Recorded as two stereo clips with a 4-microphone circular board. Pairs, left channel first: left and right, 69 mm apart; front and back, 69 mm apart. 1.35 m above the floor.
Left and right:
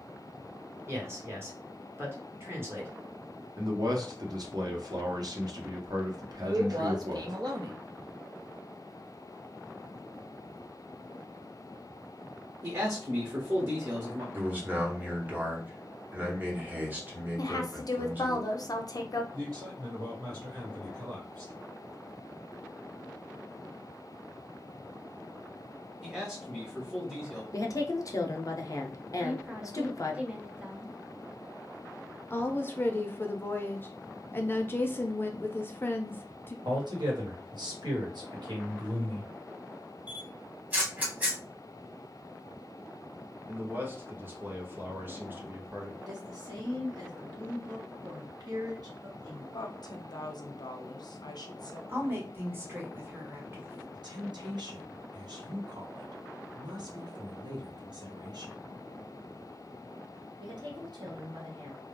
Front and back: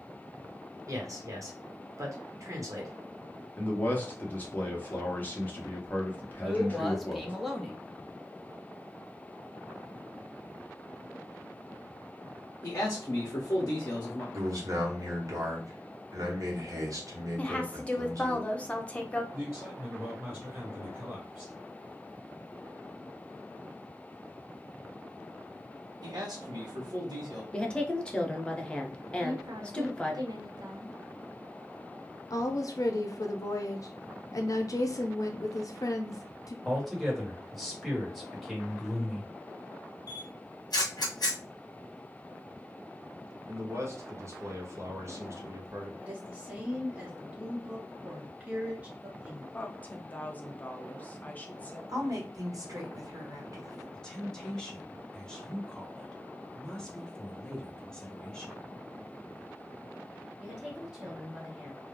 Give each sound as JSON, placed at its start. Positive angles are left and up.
{"t": 0.9, "sound": "a man speaking", "azimuth_deg": -140, "distance_m": 1.0}
{"t": 3.6, "sound": "a man speaking", "azimuth_deg": -65, "distance_m": 0.8}
{"t": 6.4, "sound": "a man speaking", "azimuth_deg": -90, "distance_m": 0.7}
{"t": 12.6, "sound": "a man speaking", "azimuth_deg": -40, "distance_m": 0.8}
{"t": 14.3, "sound": "a man speaking", "azimuth_deg": -150, "distance_m": 1.0}
{"t": 17.4, "sound": "a woman speaking", "azimuth_deg": 70, "distance_m": 0.6}
{"t": 19.3, "sound": "a man speaking", "azimuth_deg": -115, "distance_m": 1.4}
{"t": 26.0, "sound": "a man speaking", "azimuth_deg": -170, "distance_m": 0.9}
{"t": 27.5, "sound": "a woman speaking", "azimuth_deg": 70, "distance_m": 0.5}
{"t": 29.2, "sound": "a woman speaking", "azimuth_deg": -160, "distance_m": 0.7}
{"t": 32.3, "sound": "a woman speaking", "azimuth_deg": 30, "distance_m": 0.5}
{"t": 36.6, "sound": "a man speaking", "azimuth_deg": -90, "distance_m": 1.1}
{"t": 40.1, "sound": "a camera shutter", "azimuth_deg": -20, "distance_m": 0.9}
{"t": 43.5, "sound": "a man speaking", "azimuth_deg": -145, "distance_m": 0.8}
{"t": 46.0, "sound": "a woman speaking", "azimuth_deg": -110, "distance_m": 1.0}
{"t": 49.5, "sound": "a woman speaking", "azimuth_deg": 70, "distance_m": 0.6}
{"t": 51.9, "sound": "a woman speaking", "azimuth_deg": -145, "distance_m": 1.1}
{"t": 53.9, "sound": "a woman speaking", "azimuth_deg": -80, "distance_m": 0.9}
{"t": 60.4, "sound": "a woman speaking", "azimuth_deg": -100, "distance_m": 1.1}